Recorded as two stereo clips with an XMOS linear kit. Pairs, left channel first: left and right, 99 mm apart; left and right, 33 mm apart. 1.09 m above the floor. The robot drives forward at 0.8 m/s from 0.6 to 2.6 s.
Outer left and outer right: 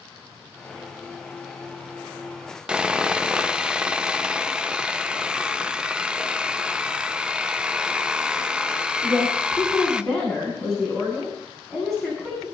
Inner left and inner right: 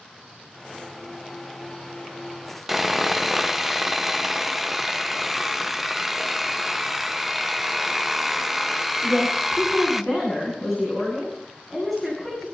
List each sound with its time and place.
2.7 s sawing: 10° right (ahead or behind), 0.6 m
9.0 s a woman speaking: 5° left (ahead or behind), 9.5 m